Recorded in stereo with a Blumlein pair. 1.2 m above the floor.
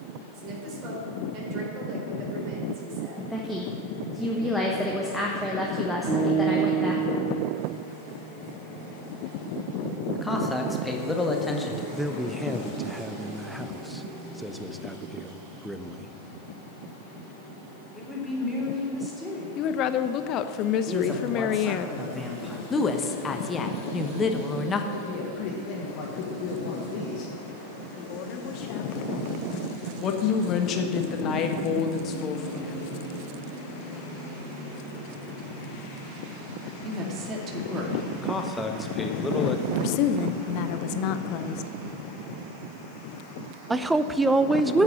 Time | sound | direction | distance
0.3 | a woman speaking | 40° right | 4 m
3.2 | a woman speaking | straight ahead | 1.4 m
6.1 | a guitar | 35° right | 3.5 m
10.2 | a man speaking | 5° left | 1.4 m
11.9 | a man speaking | straight ahead | 0.7 m
17.9 | a woman speaking | 5° left | 3.5 m
19.6 | a woman speaking | 35° left | 0.7 m
20.9 | a man speaking | straight ahead | 2.5 m
22.7 | a woman speaking | 20° left | 1.1 m
24.9 | a man speaking | 40° left | 2 m
27.9 | a woman speaking | 35° left | 1.8 m
30.0 | a woman speaking | 30° left | 1.4 m
36.8 | a woman speaking | 30° right | 2 m
38.1 | a man speaking | 10° left | 1.3 m
39.7 | a woman speaking | 45° left | 0.7 m
43.7 | a woman speaking | 10° right | 0.6 m